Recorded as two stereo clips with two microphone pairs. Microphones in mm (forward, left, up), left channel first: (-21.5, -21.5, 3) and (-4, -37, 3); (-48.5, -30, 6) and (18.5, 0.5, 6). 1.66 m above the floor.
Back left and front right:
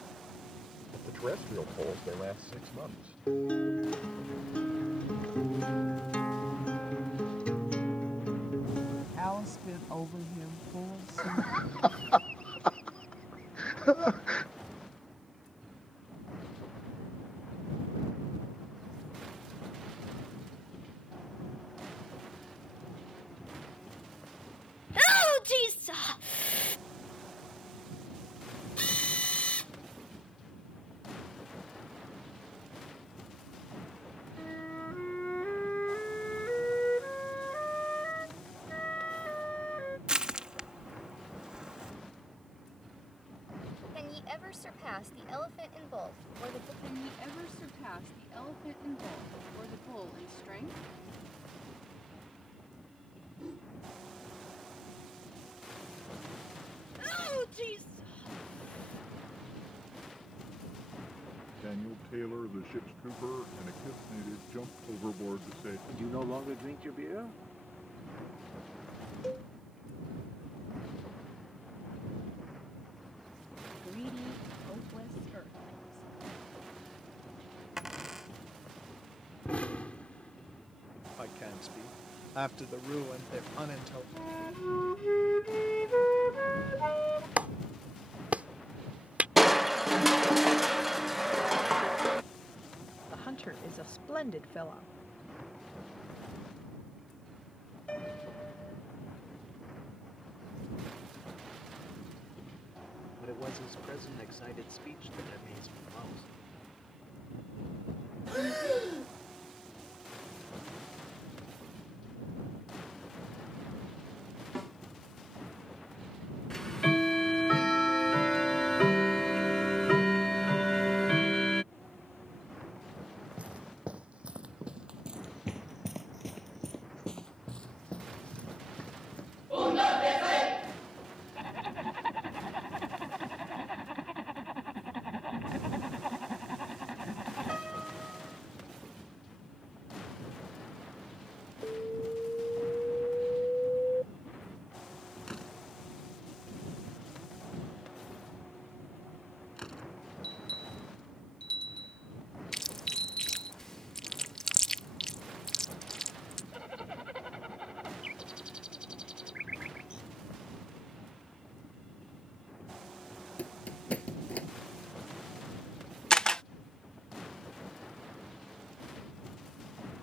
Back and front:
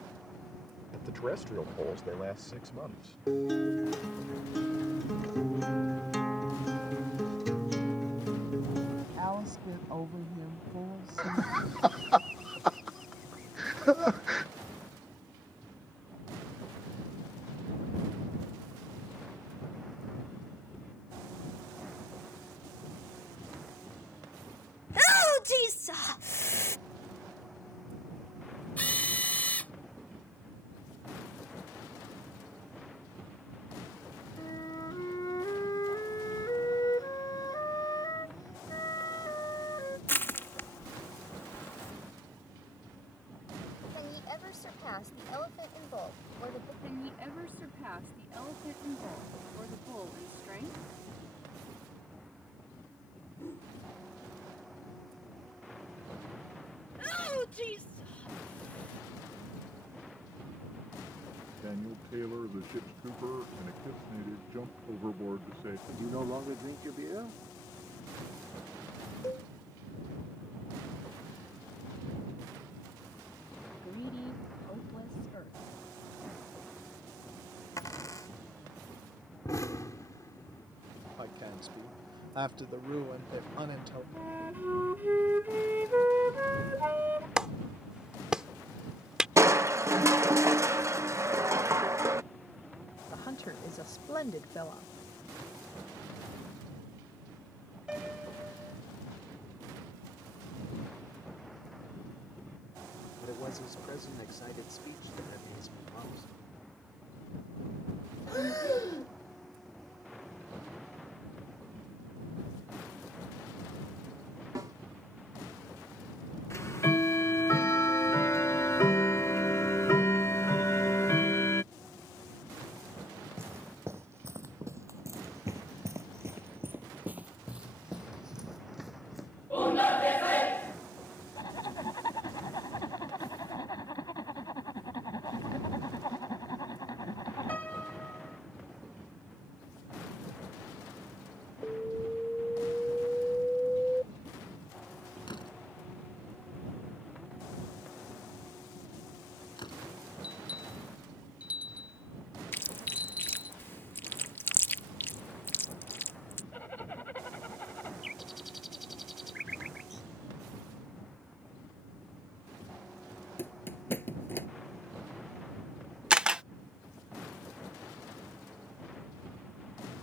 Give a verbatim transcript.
At the terrestrial poles, they last six months. Alice bent over him full of Oh, Jesus! Surpass the elephant in bulk, or the bull. Can we ever surpass the elephant in bulk, or the bull in strength? Oh, jeez! Daniel Taylor, the ship's trooper, and a Kiss native jumped overboard to say, "You no longer drink your beer?" I can't speak. After the ruin, they're unintelligible. The hunter is a splendid fellow. But it was his present excited speech that amazed me most.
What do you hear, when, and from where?
0.9 s a man speaking: 60° right; by 3.2 s 70° right
3.3 s a guitar: 115° left
9.2 s a woman speaking: 50° left
11.2 s laughter: 110° left
24.9 s a shout: 155° left
28.8 s a drill: 140° left
34.4 s a flute: 175° left
40.1 s crushing: 95° right
43.9 s a woman speaking: 120° right
46.8 s a woman speaking: 90° left
53.4 s a whoosh: 95° right
56.9 s a shout: 135° left
61.6 s a man speaking: 65° left
65.9 s a man speaking: 5° right
69.2 s a cowbell: 135° right
73.8 s a woman speaking: 150° right
77.8 s a dropped coin: 115° right
79.5 s an explosion: 165° left
81.2 s a woman speaking: 25° left
84.1 s a flute: 90° left
87.4 s a clap: 55° right
89.4 s crushing: 35° left
93.1 s a woman speaking: 170° left
97.9 s a piano: 105° left
103.2 s a man speaking: 175° left
108.3 s breathing: 125° right
114.5 s a snare drum: 50° left
116.5 s ticking: 155° right
123.4 s footsteps: 25° right; by 129.3 s 115° left
129.5 s a shout: 90° right
131.3 s a zipper: 125° right
137.5 s a piano: 85° right
141.6 s an alarm: 125° left
145.3 s a door slam: 155° right
150.2 s a bell: 100° left
152.5 s chewing: 175° right
156.5 s a zipper: 90° right
158.0 s a bird: 60° right
163.4 s a squeak: 145° left
166.1 s a camera shutter: 100° left